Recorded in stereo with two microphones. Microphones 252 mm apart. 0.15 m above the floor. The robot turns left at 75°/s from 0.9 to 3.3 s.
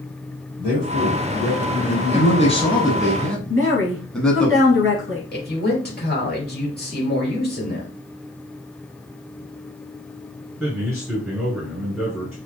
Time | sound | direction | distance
0.6 | a man speaking | 135° right | 3.5 m
2.1 | a man speaking | 25° left (ahead or behind) | 1.1 m
3.5 | a woman speaking | 50° left (ahead or behind) | 2 m
5.3 | a woman speaking | 40° left (ahead or behind) | 3 m
10.6 | a man speaking | centre (ahead or behind) | 2 m